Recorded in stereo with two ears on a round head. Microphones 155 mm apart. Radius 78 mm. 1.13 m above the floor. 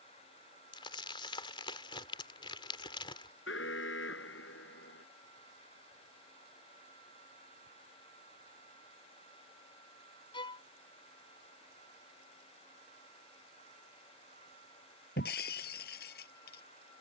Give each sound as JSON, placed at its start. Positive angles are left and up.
{"t": 0.7, "sound": "crumpling", "side_deg": 30}
{"t": 3.5, "sound": "an alarm", "side_deg": 90}
{"t": 10.3, "sound": "a violin", "side_deg": 30}
{"t": 15.2, "sound": "breaking glass", "side_deg": 60}